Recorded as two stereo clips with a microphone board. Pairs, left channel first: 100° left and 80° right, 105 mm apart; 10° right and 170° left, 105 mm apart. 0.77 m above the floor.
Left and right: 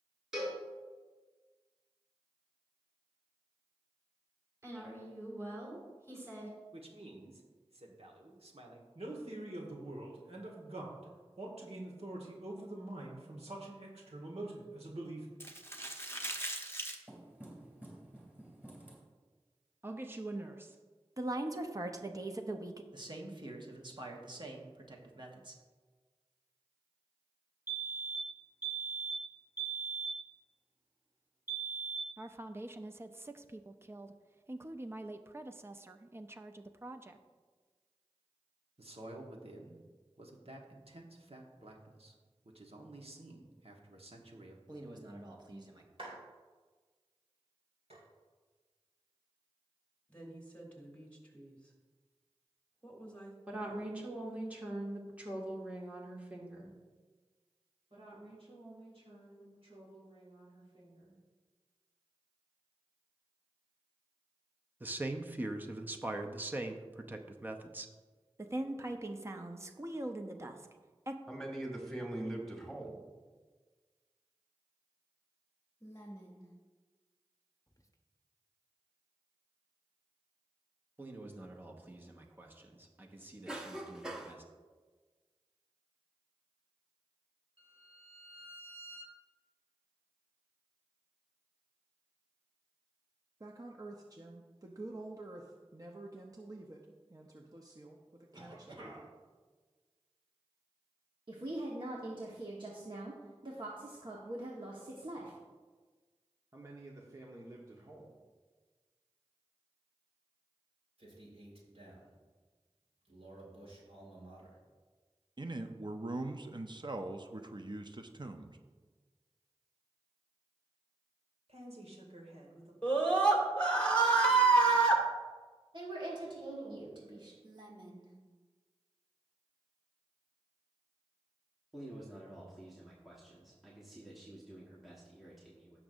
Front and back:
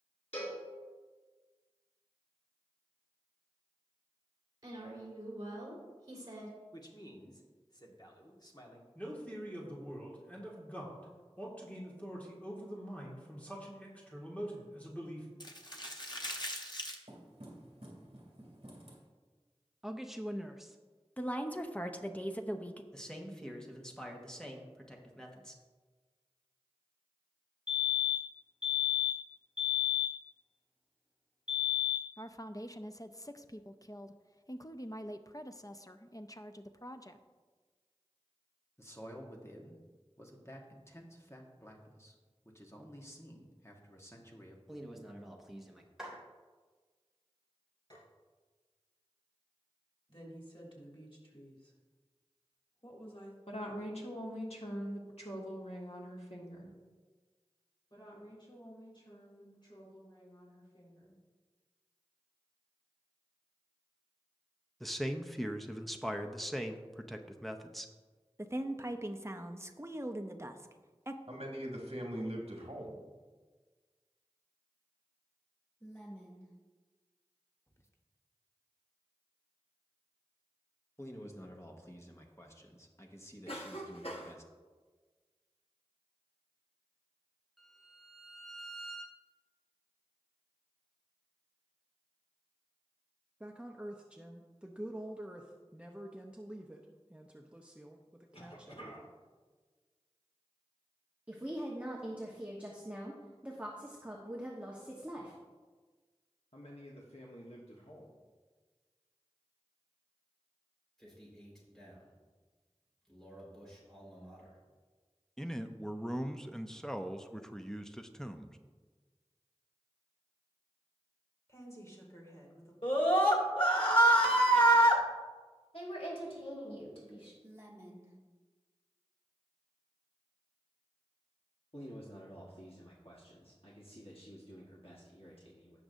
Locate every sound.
0.3 s a cowbell: 5° left, 4.5 m
4.6 s a woman speaking: 140° right, 4 m
6.7 s a man speaking: 60° right, 1.6 m
8.9 s a man speaking: 90° right, 2 m
15.4 s crumpling: 35° left, 1.0 m
17.1 s knocking: 155° right, 2.5 m
19.8 s a woman speaking: 105° right, 0.5 m
21.2 s a woman speaking: 80° right, 0.7 m
22.9 s a man speaking: 90° right, 1.3 m
27.7 s a fire alarm: 20° right, 1.9 m
32.2 s a woman speaking: 35° right, 0.5 m
38.8 s a man speaking: 75° right, 1.4 m
44.7 s a man speaking: 105° right, 1.3 m
46.0 s a clap: 105° right, 3 m
47.9 s tapping: 60° right, 4.5 m
50.1 s a woman speaking: 25° left, 2.5 m
53.5 s a woman speaking: 5° right, 2 m
57.9 s a woman speaking: 55° right, 4 m
64.8 s a man speaking: 100° right, 0.6 m
68.4 s a woman speaking: 130° right, 0.7 m
71.3 s a man speaking: 170° right, 1.9 m
75.8 s a woman speaking: 55° left, 1.2 m
77.7 s whispering: 50° left, 0.9 m
81.0 s a man speaking: 35° right, 1.1 m
83.5 s a cough: 5° left, 1.3 m
87.6 s a violin: 100° right, 1.2 m
93.4 s a woman speaking: 115° right, 0.7 m
98.3 s a cough: 35° right, 2 m
101.3 s a woman speaking: 115° right, 1.2 m
106.5 s a man speaking: 20° right, 1.3 m
111.0 s a man speaking: 95° right, 4 m
115.4 s a man speaking: 95° right, 0.6 m
121.5 s a woman speaking: 75° right, 2.5 m
122.8 s a scream: 20° left, 2 m
125.7 s a woman speaking: 40° right, 4 m
127.4 s a woman speaking: 125° right, 1.5 m
131.7 s a man speaking: 10° left, 1.3 m